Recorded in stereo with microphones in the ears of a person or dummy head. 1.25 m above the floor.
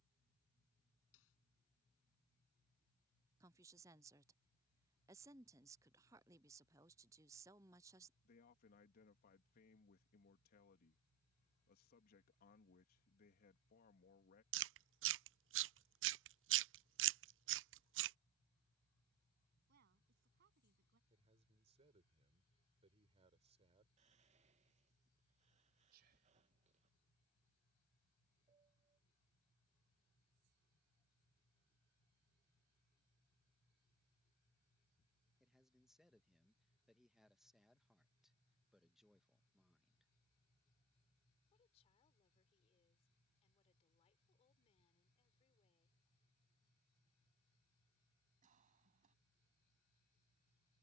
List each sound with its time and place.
1.1 s a snare drum: 80° left
3.4 s a woman speaking: 15° right (ahead or behind)
8.2 s a man speaking: 50° left (ahead or behind)
14.5 s chewing: 60° right (ahead or behind)
19.7 s a woman speaking: 55° right (ahead or behind)
21.1 s a man speaking: 30° right (ahead or behind)
24.0 s whispering: 35° right (ahead or behind)
25.9 s whispering: 60° right (ahead or behind)
28.5 s a piano: 30° right (ahead or behind)
35.4 s a man speaking: centre (ahead or behind)
41.5 s a woman speaking: 35° left (ahead or behind)
48.4 s a cough: 40° right (ahead or behind)